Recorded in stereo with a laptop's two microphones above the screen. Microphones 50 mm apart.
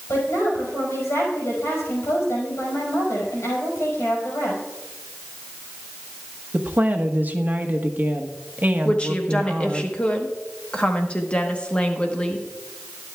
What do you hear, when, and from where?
0.1 s a woman speaking: 65° left (ahead or behind), 5 m
6.5 s a woman speaking: 35° right (ahead or behind), 1.2 m
8.8 s a woman speaking: 25° left (ahead or behind), 1.0 m